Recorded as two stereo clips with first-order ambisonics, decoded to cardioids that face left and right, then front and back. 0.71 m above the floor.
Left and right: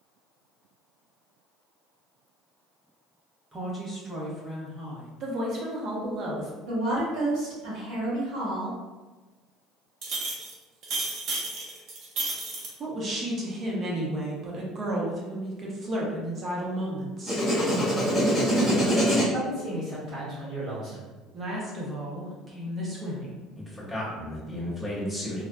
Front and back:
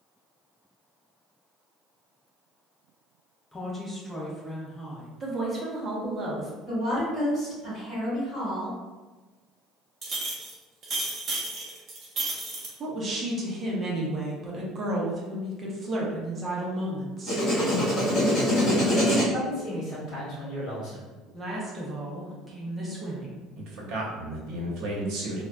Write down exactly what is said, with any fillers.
Party strife ran high. The voice from the hall below. The water ghost of Harrowby Hall. What was she to him anyway, but a girl with whom he could flirt in his idle moments? Come and see me sometimes when you're lonesome. Last of all came the swimming. He'd forgotten that the inflated suit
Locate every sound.
3.5 s a woman speaking: 55° right, 0.6 m
5.2 s a woman speaking: 120° right, 0.6 m
6.6 s a woman speaking: 90° right, 2.0 m
10.0 s a clink: 120° right, 0.6 m
12.8 s a woman speaking: 130° right, 0.6 m
17.3 s writing: 5° right, 1.0 m
19.3 s a man speaking: 45° right, 1.5 m
21.3 s a woman speaking: 115° right, 0.5 m
23.6 s a man speaking: 175° right, 0.8 m